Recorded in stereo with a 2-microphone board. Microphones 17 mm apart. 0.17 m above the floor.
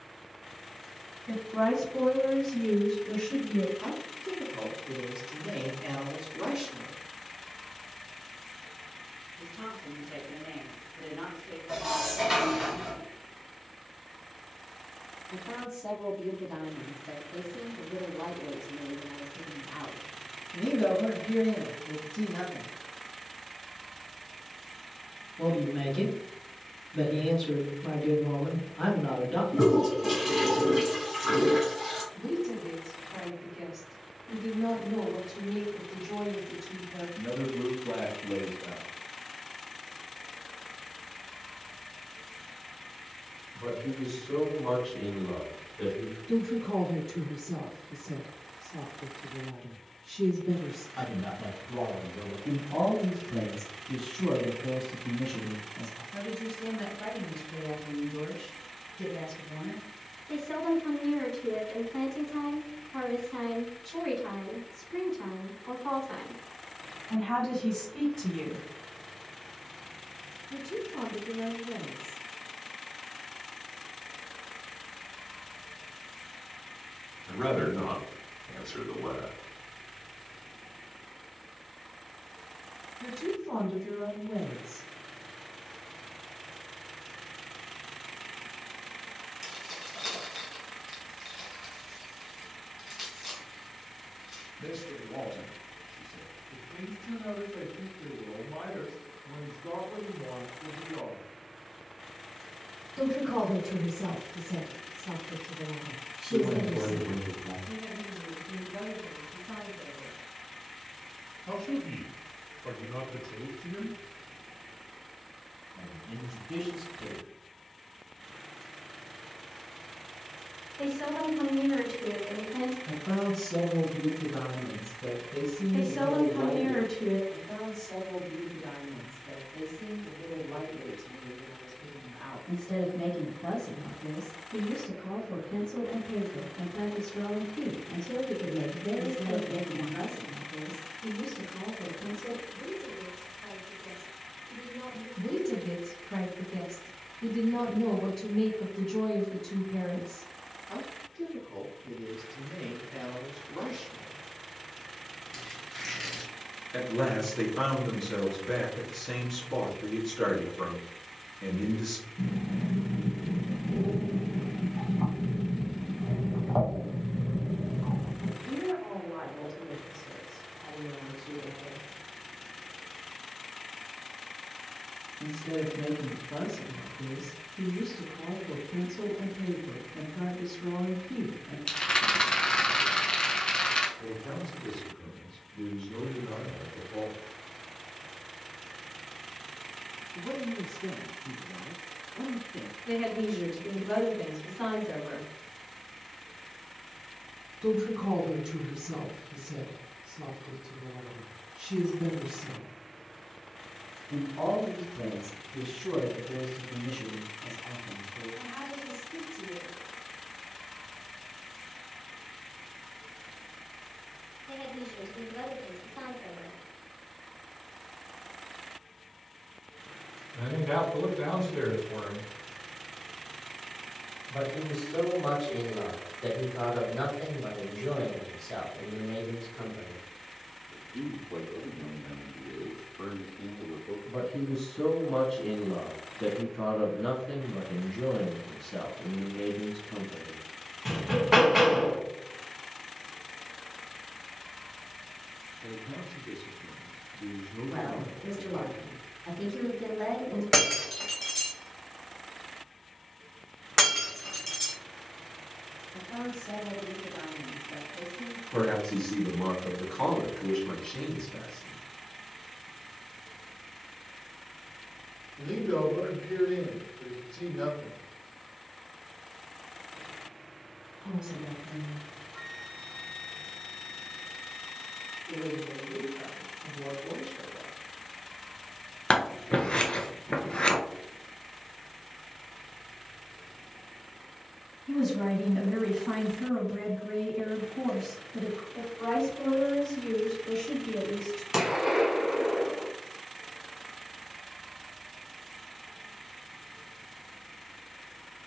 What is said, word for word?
If rice boiler is used, there should be a how difficult it is to make animals rush me. Miss Thompson, you taking a name. Put a non-escape on I found several beautiful diamonds, but they seemed a little lightweight to me when I was taking them out. Maybe I weren't peering in. We could see nothing. Will you make it? Betty answered, my good woman, I'm not a doctor. Wait a bit, cried the guest, who did not know what to make of the joy of the two persons. Another blue flash blazed out. But he was so much in love that he... Don't recall her to herself, he said, softly to the latter. She is better. I do not like brawling, Willow. In all these plays, destroy the girls to be miserable as... How did you stand that fighting yesterday afternoon, George? Dick asked Warner. They seldom come nearer to it than planting time, harvest time, cherry time, springtime, or fall time. And how did he speak to you? You're too fond of your own ways. I'd rather not, answered the lad. You're too fond of your own ways. Mister Walton, she said, if things turn out as I think they will, Midas, when he's got what he wants, will be all right. Don't recall her to herself, he said, softly to the latter. She is better soon. They had visitors who were relatives besides Edward. How should he? Are you not betrothed to him? An injudicious pair. They seldom come nearer to it than plants. I found several beautiful diamonds, but they seemed They seldom come nearer to it. I found several beautiful diamonds, but they seemed a little lightweight to me when I was picking them out. Instead of making a fuss about this, he used to call for pencil and paper and practice drawing feet until he could make very Instead perfect of making ones. a fuss about this, he used to call for pencil. Wait a bit, cried the guest, who did not know. Wait a bit, cried the guest, who did not know what to make of the joy of the two parents. How difficult it is to make animals rush me. At last they found themselves back at the same spot they had started from, and in despair. We are all liable to make mistakes, Polly murmured soothingly. Instead of making a fuss about this, he used to call for pencil and paper and practice drawing feet and... In accounts of this occurrence, there is no denial of the fault. The way you were standing through the light, one would think... They had leisure to think of other things besides Edward. Don't recall her to herself, he said, softly to the latter. She is better so. In all these plays, he assured the girls to be miserable as often as possible. And how did he speak to you? They had leisure to think of other things besides Edward. I didn't have to look downstairs for him. But he was so much in love that he thought of nothing but enjoying himself in your maiden's company. You, like other young men of the age, burned a candle with book. But he was so much in love that he thought of nothing but enjoying himself in your maiden's company. In accounts of this occurrence, there is no... Well, Mister Larkin, I think you have been led into... I found several beautiful diamonds, but they seem... Perhaps you see the mark of the collar to which my chain is fastened. Leaned over and peered in, but he could see nothing. Pause it, D'Artagnan. It was a very good fight, and what horse showed up? He was riding a very fine thoroughbred gray Arab horse. With a, if rice boiler is used, there should be at least...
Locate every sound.
1.3 s a woman speaking: 10° right (ahead or behind), 1.2 m; by 3.7 s 50° left (ahead or behind), 1.7 m
3.8 s a man speaking: 35° right (ahead or behind), 1.3 m
9.4 s a woman speaking: 10° right (ahead or behind), 1.4 m
11.7 s dishes clattering: 20° right (ahead or behind), 1.1 m
15.3 s a woman speaking: 20° right (ahead or behind), 1.2 m
20.5 s a man speaking: 50° left (ahead or behind), 1.7 m
25.4 s a man speaking: 40° left (ahead or behind), 1.4 m
29.5 s a toilet flushing: 15° right (ahead or behind), 1.5 m
32.1 s a woman speaking: centre (ahead or behind), 1.3 m
37.2 s a man speaking: 35° right (ahead or behind), 1.6 m
43.5 s a man speaking: 15° left (ahead or behind), 1.8 m
46.3 s a woman speaking: 10° left (ahead or behind), 1.4 m
51.0 s a man speaking: 30° left (ahead or behind), 1.2 m
52.5 s a man speaking: 5° left (ahead or behind), 1.0 m
56.1 s a woman speaking: 55° left (ahead or behind), 1.9 m
60.3 s a woman speaking: 20° left (ahead or behind), 1.4 m
67.1 s a woman speaking: 20° left (ahead or behind), 1.1 m
70.5 s a woman speaking: 10° left (ahead or behind), 1.0 m
77.3 s a man speaking: 20° left (ahead or behind), 1.5 m
83.0 s a woman speaking: 10° right (ahead or behind), 1.1 m
89.4 s keys jangling: 10° right (ahead or behind), 1.1 m
94.6 s a man speaking: 5° left (ahead or behind), 1.2 m
96.5 s a man speaking: 15° left (ahead or behind), 1.4 m
103.0 s a woman speaking: 15° right (ahead or behind), 1.0 m
106.3 s a man speaking: 40° right (ahead or behind), 1.5 m
107.7 s a woman speaking: 35° right (ahead or behind), 1.6 m
111.5 s a man speaking: 30° left (ahead or behind), 1.7 m
115.8 s a man speaking: 15° right (ahead or behind), 1.4 m
120.8 s a woman speaking: 30° right (ahead or behind), 1.8 m
122.8 s a woman speaking: 10° left (ahead or behind), 1.7 m
125.7 s a woman speaking: 20° left (ahead or behind), 1.0 m
127.3 s a woman speaking: 20° left (ahead or behind), 1.6 m
132.5 s a woman speaking: 35° left (ahead or behind), 1.3 m
139.0 s a woman speaking: 40° left (ahead or behind), 1.8 m
142.5 s a woman speaking: centre (ahead or behind), 1.9 m
145.2 s a woman speaking: 25° left (ahead or behind), 1.1 m
150.7 s a man speaking: 5° left (ahead or behind), 1.2 m
155.3 s a squeak: 5° left (ahead or behind), 1.8 m
156.7 s a man speaking: 5° left (ahead or behind), 1.4 m
162.2 s breathing: 20° left (ahead or behind), 1.1 m
168.4 s a woman speaking: 5° right (ahead or behind), 1.0 m
175.2 s a woman speaking: 20° left (ahead or behind), 1.0 m
181.7 s a rattle: 55° left (ahead or behind), 0.6 m
184.0 s a man speaking: 40° left (ahead or behind), 2.0 m
190.2 s a man speaking: 5° left (ahead or behind), 1.4 m
192.8 s a woman speaking: centre (ahead or behind), 1.4 m
197.6 s a woman speaking: 50° right (ahead or behind), 1.8 m
204.1 s a man speaking: 10° right (ahead or behind), 1.4 m
208.3 s a woman speaking: 10° right (ahead or behind), 1.3 m
214.5 s a woman speaking: 35° right (ahead or behind), 1.9 m
220.3 s a man speaking: 25° left (ahead or behind), 1.5 m
224.3 s a man speaking: 25° left (ahead or behind), 1.9 m
230.7 s a man speaking: 10° left (ahead or behind), 1.4 m
234.1 s a man speaking: 10° left (ahead or behind), 1.0 m
240.8 s hammering: 15° right (ahead or behind), 1.3 m
245.6 s a man speaking: 15° right (ahead or behind), 1.1 m
247.7 s a woman speaking: centre (ahead or behind), 1.7 m
250.5 s breaking glass: 15° left (ahead or behind), 1.5 m
255.9 s a woman speaking: 40° left (ahead or behind), 1.4 m
258.5 s a man speaking: 35° left (ahead or behind), 1.3 m
265.4 s a man speaking: 45° left (ahead or behind), 1.6 m
271.0 s a woman speaking: 40° right (ahead or behind), 1.3 m
272.3 s a flute: 70° left (ahead or behind), 1.4 m
275.3 s a man speaking: 25° right (ahead or behind), 1.8 m
279.1 s scissors: 75° left (ahead or behind), 0.5 m
284.9 s a woman speaking: 5° right (ahead or behind), 1.4 m
288.7 s a woman speaking: 25° left (ahead or behind), 1.6 m
291.5 s a gunshot: 25° right (ahead or behind), 1.0 m